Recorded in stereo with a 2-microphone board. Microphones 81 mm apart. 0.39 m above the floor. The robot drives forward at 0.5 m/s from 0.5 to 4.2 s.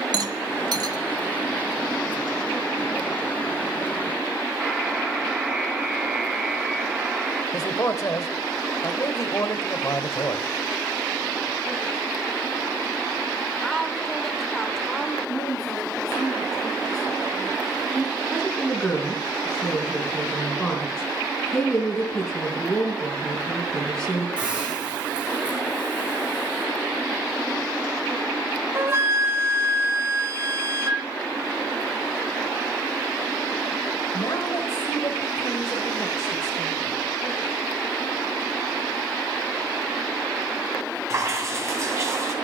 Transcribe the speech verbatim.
This report says, I gave the order to apply the torch. In the girl, slowly taking the box, came in with a picture of the warm water and a plate of soup. Now let's see what becomes of the next experiment.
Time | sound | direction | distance
0.1 | a rattle | 65° right (ahead or behind) | 0.9 m
4.6 | a buzzer | 10° right (ahead or behind) | 2.5 m
7.5 | a man speaking | 45° left (ahead or behind) | 1.2 m
13.6 | a woman speaking | 5° left (ahead or behind) | 1.2 m
15.3 | a woman speaking | 5° left (ahead or behind) | 3 m
18.3 | a woman speaking | 5° left (ahead or behind) | 4 m
24.4 | a hiss | 15° right (ahead or behind) | 7.5 m
28.7 | a flute | 35° right (ahead or behind) | 0.7 m
34.1 | a woman speaking | 50° left (ahead or behind) | 1.7 m
41.1 | dripping | 40° right (ahead or behind) | 3 m